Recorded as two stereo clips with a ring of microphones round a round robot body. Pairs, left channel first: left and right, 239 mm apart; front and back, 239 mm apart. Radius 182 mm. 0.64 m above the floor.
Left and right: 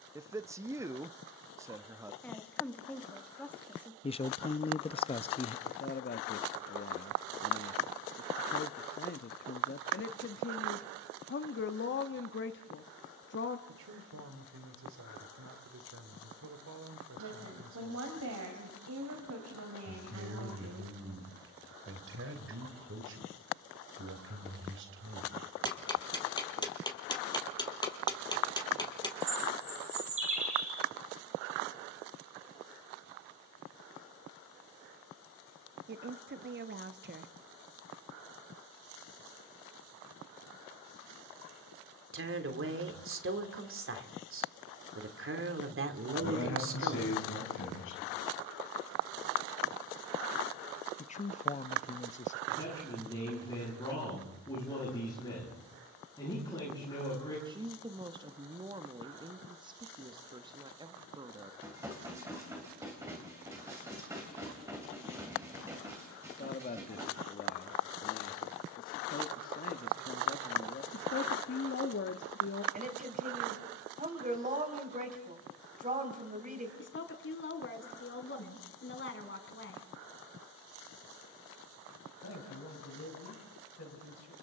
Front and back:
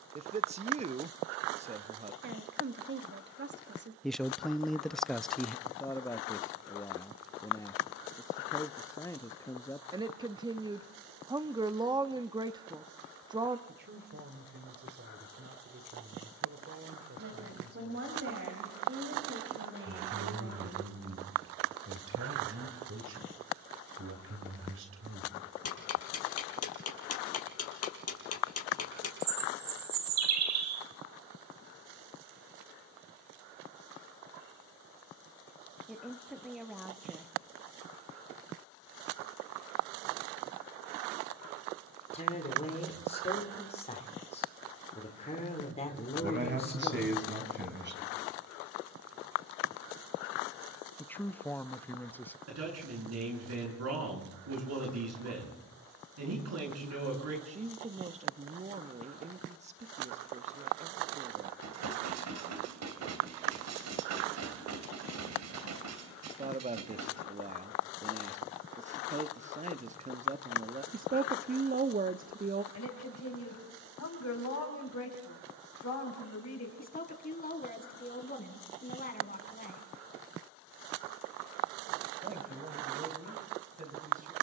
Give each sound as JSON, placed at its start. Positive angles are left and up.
{"t": 0.1, "sound": "a man speaking", "azimuth_deg": -155, "distance_m": 0.5}
{"t": 2.2, "sound": "a woman speaking", "azimuth_deg": 170, "distance_m": 1.2}
{"t": 4.0, "sound": "a man speaking", "azimuth_deg": 85, "distance_m": 0.6}
{"t": 5.7, "sound": "a man speaking", "azimuth_deg": 75, "distance_m": 0.7}
{"t": 9.9, "sound": "a woman speaking", "azimuth_deg": 110, "distance_m": 1.0}
{"t": 13.7, "sound": "a man speaking", "azimuth_deg": -125, "distance_m": 1.8}
{"t": 17.2, "sound": "a woman speaking", "azimuth_deg": -125, "distance_m": 4.0}
{"t": 19.9, "sound": "a man speaking", "azimuth_deg": -135, "distance_m": 3.0}
{"t": 25.6, "sound": "ticking", "azimuth_deg": 15, "distance_m": 4.5}
{"t": 29.2, "sound": "a bird", "azimuth_deg": -160, "distance_m": 3.0}
{"t": 35.9, "sound": "a woman speaking", "azimuth_deg": -95, "distance_m": 0.8}
{"t": 42.1, "sound": "a woman speaking", "azimuth_deg": -65, "distance_m": 2.5}
{"t": 46.2, "sound": "a man speaking", "azimuth_deg": 135, "distance_m": 6.0}
{"t": 51.0, "sound": "a man speaking", "azimuth_deg": 75, "distance_m": 0.9}
{"t": 52.5, "sound": "a man speaking", "azimuth_deg": 170, "distance_m": 10.0}
{"t": 57.5, "sound": "a woman speaking", "azimuth_deg": -145, "distance_m": 1.0}
{"t": 61.6, "sound": "dishes clattering", "azimuth_deg": -170, "distance_m": 3.0}
{"t": 66.2, "sound": "a man speaking", "azimuth_deg": 130, "distance_m": 1.2}
{"t": 70.9, "sound": "a woman speaking", "azimuth_deg": 130, "distance_m": 0.9}
{"t": 72.7, "sound": "a woman speaking", "azimuth_deg": -35, "distance_m": 5.0}
{"t": 76.8, "sound": "a woman speaking", "azimuth_deg": 55, "distance_m": 5.5}
{"t": 82.2, "sound": "a man speaking", "azimuth_deg": 125, "distance_m": 4.0}